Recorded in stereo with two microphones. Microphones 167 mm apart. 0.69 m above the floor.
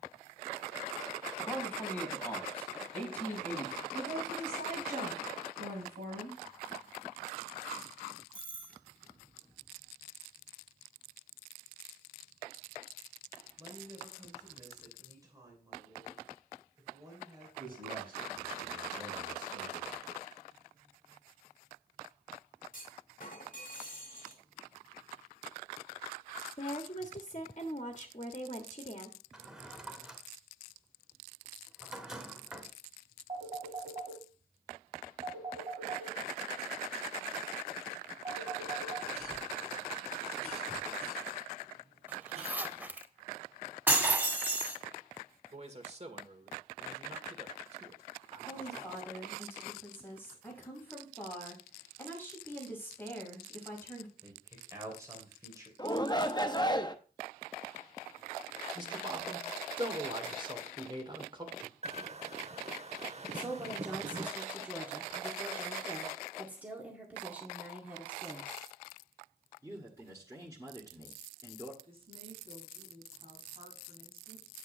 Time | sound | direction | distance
1.4 | a man speaking | 10° left (ahead or behind) | 4 m
3.9 | a woman speaking | 60° right (ahead or behind) | 4.5 m
8.3 | a doorbell | 35° right (ahead or behind) | 2.5 m
13.6 | a woman speaking | 20° right (ahead or behind) | 3 m
17.6 | a man speaking | 55° right (ahead or behind) | 6 m
22.7 | a clunk | 55° left (ahead or behind) | 1.9 m
26.6 | a woman speaking | 40° left (ahead or behind) | 1.0 m
29.3 | a drawer | 5° right (ahead or behind) | 1.2 m
33.3 | a phone ringing | 35° right (ahead or behind) | 3 m
39.1 | a cough | 40° right (ahead or behind) | 6 m
42.1 | a zipper | 10° right (ahead or behind) | 0.7 m
43.9 | breaking glass | 10° right (ahead or behind) | 1.5 m
45.5 | a man speaking | 40° right (ahead or behind) | 1.7 m
48.5 | a woman speaking | 15° left (ahead or behind) | 4.5 m
54.2 | a man speaking | 20° right (ahead or behind) | 3 m
55.8 | a shout | 25° left (ahead or behind) | 0.8 m
58.8 | a man speaking | 30° right (ahead or behind) | 2.5 m
61.8 | a bird | 40° right (ahead or behind) | 0.6 m
63.3 | a woman speaking | 10° right (ahead or behind) | 2.0 m
69.6 | a man speaking | 20° right (ahead or behind) | 1.7 m
71.8 | a woman speaking | 35° right (ahead or behind) | 5 m